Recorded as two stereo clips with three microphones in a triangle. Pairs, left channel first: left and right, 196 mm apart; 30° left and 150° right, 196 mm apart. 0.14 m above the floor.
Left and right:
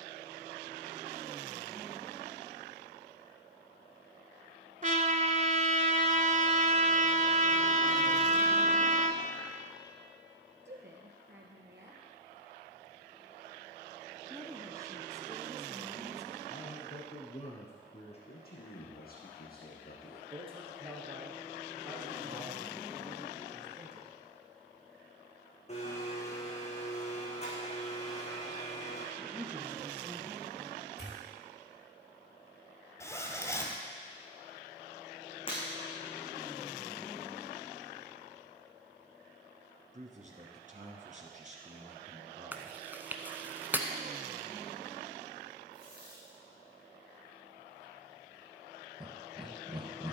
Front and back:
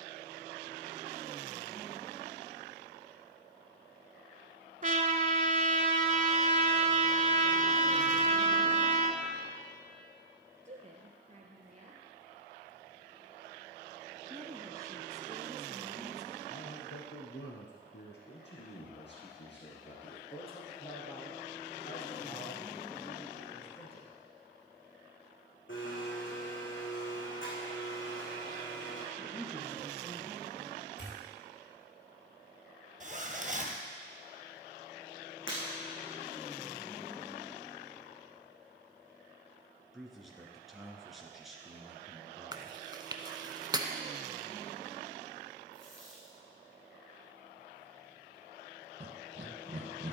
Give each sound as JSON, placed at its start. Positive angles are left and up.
{"t": 4.8, "sound": "a trumpet", "azimuth_deg": -120, "distance_m": 0.9}
{"t": 10.7, "sound": "a woman speaking", "azimuth_deg": -100, "distance_m": 2.0}
{"t": 14.3, "sound": "a woman speaking", "azimuth_deg": -125, "distance_m": 1.1}
{"t": 16.5, "sound": "a man speaking", "azimuth_deg": 40, "distance_m": 2.5}
{"t": 18.3, "sound": "a man speaking", "azimuth_deg": 55, "distance_m": 5.0}
{"t": 20.3, "sound": "a man speaking", "azimuth_deg": -30, "distance_m": 3.5}
{"t": 25.7, "sound": "a blender", "azimuth_deg": 35, "distance_m": 3.0}
{"t": 29.2, "sound": "a woman speaking", "azimuth_deg": -15, "distance_m": 2.0}
{"t": 31.0, "sound": "a pop", "azimuth_deg": 60, "distance_m": 4.5}
{"t": 33.0, "sound": "a zipper", "azimuth_deg": 165, "distance_m": 1.6}
{"t": 35.5, "sound": "breaking glass", "azimuth_deg": 25, "distance_m": 4.5}
{"t": 39.9, "sound": "a man speaking", "azimuth_deg": -60, "distance_m": 2.0}
{"t": 42.5, "sound": "chewing", "azimuth_deg": -155, "distance_m": 0.8}
{"t": 45.7, "sound": "a dropped coin", "azimuth_deg": -50, "distance_m": 4.0}
{"t": 49.0, "sound": "laughter", "azimuth_deg": -135, "distance_m": 1.5}